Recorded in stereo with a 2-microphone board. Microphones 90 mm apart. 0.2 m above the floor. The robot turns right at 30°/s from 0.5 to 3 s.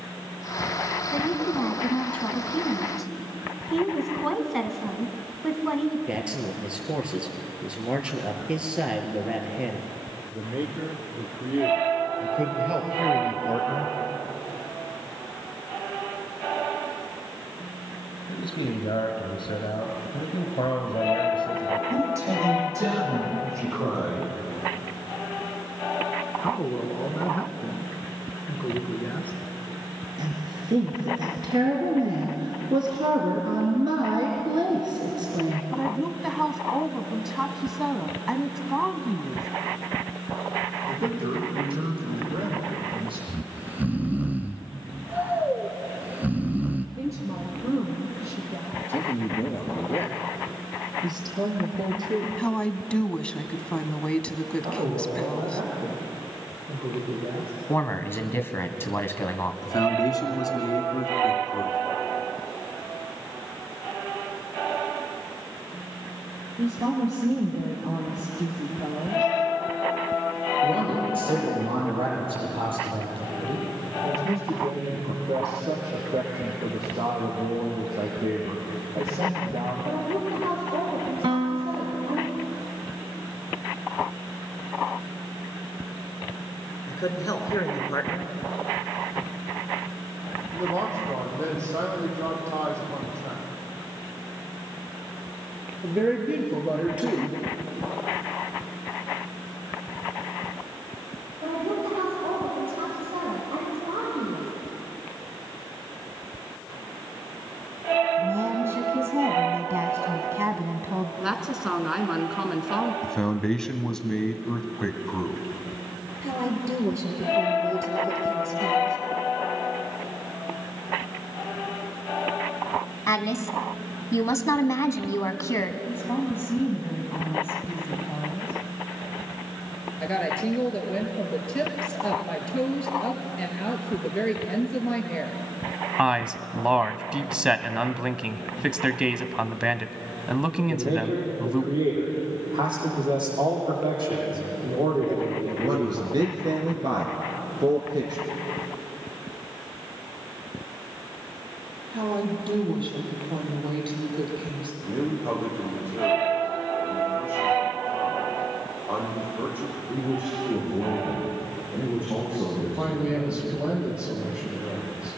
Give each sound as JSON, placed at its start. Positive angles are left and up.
{"t": 1.1, "sound": "a woman speaking", "azimuth_deg": 125, "distance_m": 2.0}
{"t": 6.1, "sound": "a man speaking", "side_deg": -10, "distance_m": 4.0}
{"t": 10.3, "sound": "a man speaking", "side_deg": -25, "distance_m": 3.5}
{"t": 12.2, "sound": "a man speaking", "side_deg": -10, "distance_m": 3.5}
{"t": 18.3, "sound": "a man speaking", "side_deg": 60, "distance_m": 2.5}
{"t": 21.9, "sound": "a man speaking", "side_deg": -35, "distance_m": 10.0}
{"t": 26.4, "sound": "a man speaking", "side_deg": 20, "distance_m": 2.5}
{"t": 30.2, "sound": "a woman speaking", "side_deg": -55, "distance_m": 3.5}
{"t": 35.7, "sound": "a woman speaking", "side_deg": -5, "distance_m": 1.1}
{"t": 40.9, "sound": "a man speaking", "side_deg": -70, "distance_m": 9.5}
{"t": 43.3, "sound": "snoring", "side_deg": -20, "distance_m": 1.0}
{"t": 47.0, "sound": "a woman speaking", "side_deg": -40, "distance_m": 4.0}
{"t": 48.9, "sound": "a man speaking", "side_deg": 25, "distance_m": 3.5}
{"t": 51.0, "sound": "a woman speaking", "side_deg": -50, "distance_m": 4.0}
{"t": 52.4, "sound": "a woman speaking", "side_deg": 10, "distance_m": 1.3}
{"t": 54.6, "sound": "a man speaking", "side_deg": -80, "distance_m": 6.5}
{"t": 57.7, "sound": "a man speaking", "side_deg": 25, "distance_m": 1.7}
{"t": 59.6, "sound": "a man speaking", "side_deg": 45, "distance_m": 2.0}
{"t": 66.6, "sound": "a woman speaking", "side_deg": -40, "distance_m": 4.0}
{"t": 70.6, "sound": "a man speaking", "side_deg": -65, "distance_m": 7.0}
{"t": 74.0, "sound": "a man speaking", "side_deg": -65, "distance_m": 6.0}
{"t": 79.8, "sound": "a woman speaking", "side_deg": -80, "distance_m": 6.5}
{"t": 81.2, "sound": "a guitar", "side_deg": -60, "distance_m": 0.8}
{"t": 86.9, "sound": "a man speaking", "side_deg": 40, "distance_m": 3.0}
{"t": 90.5, "sound": "a man speaking", "side_deg": -30, "distance_m": 6.5}
{"t": 95.8, "sound": "a man speaking", "side_deg": -15, "distance_m": 3.5}
{"t": 101.4, "sound": "a woman speaking", "side_deg": -80, "distance_m": 9.5}
{"t": 108.2, "sound": "a woman speaking", "side_deg": -30, "distance_m": 1.3}
{"t": 111.2, "sound": "a woman speaking", "side_deg": -5, "distance_m": 2.5}
{"t": 113.0, "sound": "a man speaking", "side_deg": 5, "distance_m": 1.3}
{"t": 116.2, "sound": "a woman speaking", "side_deg": -35, "distance_m": 5.0}
{"t": 123.1, "sound": "a woman speaking", "side_deg": 35, "distance_m": 1.5}
{"t": 125.9, "sound": "a woman speaking", "side_deg": 25, "distance_m": 4.5}
{"t": 130.0, "sound": "a woman speaking", "side_deg": 10, "distance_m": 4.0}
{"t": 136.0, "sound": "a man speaking", "side_deg": -10, "distance_m": 1.1}
{"t": 140.7, "sound": "a man speaking", "side_deg": -60, "distance_m": 9.0}
{"t": 145.6, "sound": "a man speaking", "side_deg": -50, "distance_m": 2.5}
{"t": 151.9, "sound": "a woman speaking", "side_deg": -60, "distance_m": 5.5}
{"t": 154.8, "sound": "a man speaking", "side_deg": -20, "distance_m": 8.0}
{"t": 159.9, "sound": "a man speaking", "side_deg": -15, "distance_m": 8.5}
{"t": 162.6, "sound": "a man speaking", "side_deg": -15, "distance_m": 9.0}